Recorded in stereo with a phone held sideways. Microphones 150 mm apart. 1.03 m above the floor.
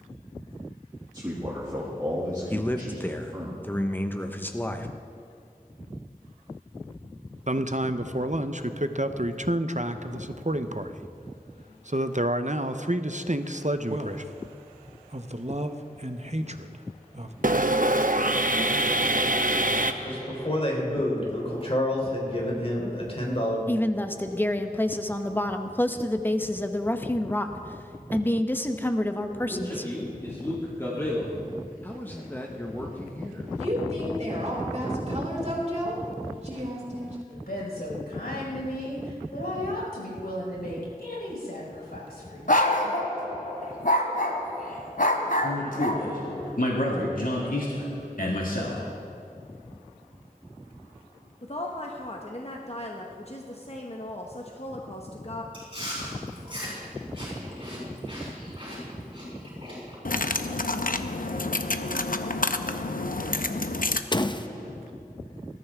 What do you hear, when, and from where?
1.1 s a man speaking: 25° right (ahead or behind), 2 m
2.5 s a man speaking: 10° left (ahead or behind), 1.0 m
7.5 s a man speaking: 55° right (ahead or behind), 0.7 m
13.9 s a man speaking: 50° right (ahead or behind), 0.8 m
17.4 s sawing: 65° right (ahead or behind), 0.6 m
20.0 s a man speaking: 40° left (ahead or behind), 3.5 m
23.7 s a woman speaking: 15° left (ahead or behind), 0.8 m
29.5 s a man speaking: 20° left (ahead or behind), 3 m
31.8 s a man speaking: 10° left (ahead or behind), 1.2 m
33.6 s a woman speaking: 50° right (ahead or behind), 4 m
37.3 s a woman speaking: 85° left, 5 m
42.5 s a dog barking: 65° left (ahead or behind), 1.7 m
45.4 s a man speaking: 65° left (ahead or behind), 2 m
51.4 s a woman speaking: 45° left (ahead or behind), 1.1 m
55.5 s chewing: 30° right (ahead or behind), 6 m
60.0 s cutlery clinking: 65° left (ahead or behind), 0.6 m
64.1 s a door slam: 30° left (ahead or behind), 0.6 m